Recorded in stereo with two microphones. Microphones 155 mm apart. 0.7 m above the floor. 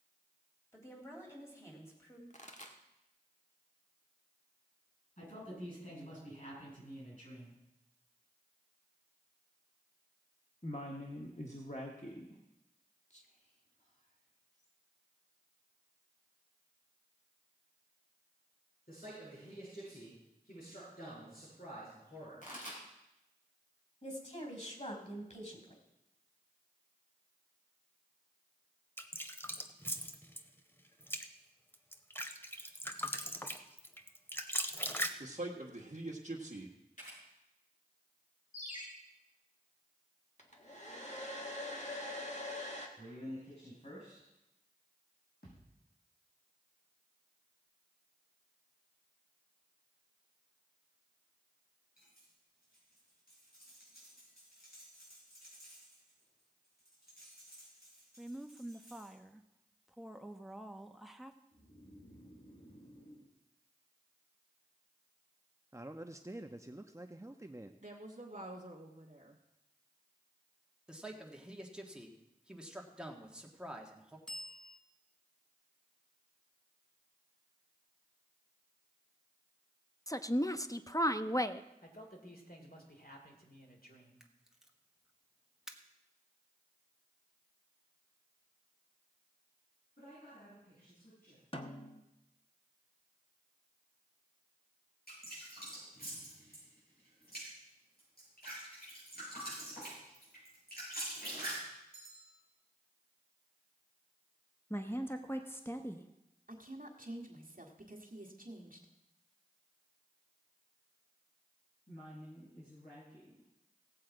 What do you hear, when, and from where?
0.7 s a woman speaking: 20° left (ahead or behind), 3.5 m
2.3 s a pop: 50° left (ahead or behind), 1.3 m
5.2 s a man speaking: 60° left (ahead or behind), 8 m
10.6 s a woman speaking: 50° left (ahead or behind), 1.2 m
13.1 s whispering: 50° left (ahead or behind), 2 m
18.9 s a man speaking: 70° left (ahead or behind), 8 m
22.4 s a pop: 60° left (ahead or behind), 4 m
24.0 s a woman speaking: 50° left (ahead or behind), 3.5 m
29.0 s dripping: 15° left (ahead or behind), 0.8 m
35.2 s a man speaking: 50° right (ahead or behind), 1.3 m
37.0 s a camera shutter: 55° left (ahead or behind), 6.5 m
38.5 s a ringtone: 55° left (ahead or behind), 4 m
40.4 s a hair dryer: 50° left (ahead or behind), 1.6 m
43.0 s a man speaking: 55° left (ahead or behind), 5 m
45.4 s a thud: 80° left, 5 m
52.0 s cutlery clinking: 80° left, 5 m
58.2 s a woman speaking: centre (ahead or behind), 0.7 m
61.5 s snoring: 80° left, 6.5 m
65.7 s a man speaking: 20° right (ahead or behind), 0.6 m
67.8 s a woman speaking: 50° right (ahead or behind), 1.5 m
70.9 s a man speaking: 5° right (ahead or behind), 1.6 m
74.3 s a bell: 5° left (ahead or behind), 1.5 m
80.1 s a woman speaking: 20° left (ahead or behind), 0.5 m
81.8 s a man speaking: 75° left (ahead or behind), 2.5 m
84.2 s a camera shutter: 5° right (ahead or behind), 1.0 m
90.0 s a woman speaking: 85° left, 8.5 m
91.5 s a snare drum: 35° left (ahead or behind), 0.9 m
95.1 s dripping: 85° left, 8 m
101.9 s a bell: 50° left (ahead or behind), 3 m
104.7 s a woman speaking: 15° left (ahead or behind), 0.8 m
106.5 s a woman speaking: 65° right (ahead or behind), 1.7 m
111.9 s a woman speaking: 75° left (ahead or behind), 6 m